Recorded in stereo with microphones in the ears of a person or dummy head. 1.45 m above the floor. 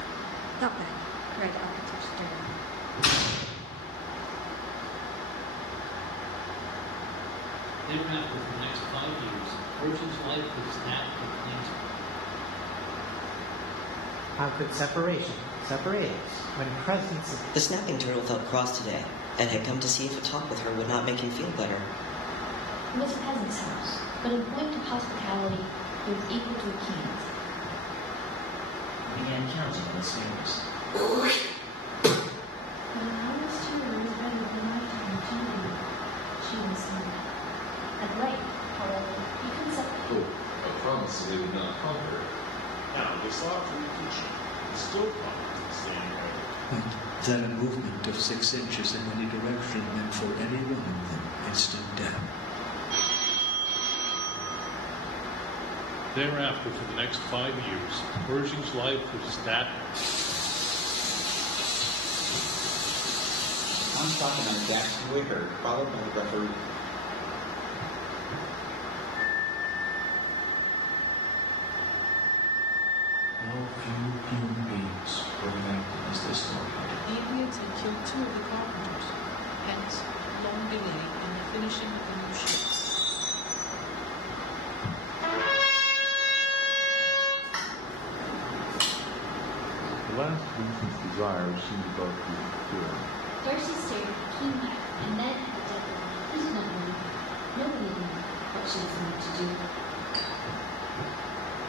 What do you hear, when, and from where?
0.6 s a woman speaking: 60° right (ahead or behind), 0.5 m
3.0 s a gunshot: 45° left (ahead or behind), 2.5 m
7.9 s a man speaking: 75° right (ahead or behind), 1.3 m
14.4 s a man speaking: 15° right (ahead or behind), 0.5 m
17.6 s a man speaking: 30° left (ahead or behind), 0.8 m
22.9 s a woman speaking: centre (ahead or behind), 1.3 m
29.1 s a man speaking: 55° left (ahead or behind), 2 m
30.9 s throat clearing: 10° left (ahead or behind), 2.5 m
32.9 s a woman speaking: 65° left (ahead or behind), 2 m
38.0 s a woman speaking: centre (ahead or behind), 2.0 m
39.9 s a man speaking: 80° left, 1.2 m
42.9 s a man speaking: 25° left (ahead or behind), 1.3 m
46.7 s a man speaking: 50° left (ahead or behind), 1.0 m
52.9 s a phone ringing: 70° right (ahead or behind), 1.2 m
56.1 s a man speaking: 5° right (ahead or behind), 0.7 m
59.9 s a running tap: 30° left (ahead or behind), 2.5 m
63.9 s a man speaking: 25° right (ahead or behind), 1.0 m
69.2 s a flute: 35° left (ahead or behind), 1.5 m
73.4 s a man speaking: 15° left (ahead or behind), 2 m
77.1 s a woman speaking: 75° left (ahead or behind), 0.6 m
82.5 s dishes clattering: 55° left (ahead or behind), 2.5 m
85.2 s a trumpet: 40° left (ahead or behind), 2.5 m
87.4 s a pop: 15° right (ahead or behind), 1.7 m
90.1 s a man speaking: 15° right (ahead or behind), 0.5 m
93.4 s a woman speaking: 30° right (ahead or behind), 0.8 m
96.3 s a woman speaking: 25° right (ahead or behind), 1.3 m
100.1 s a clink: 75° right (ahead or behind), 1.8 m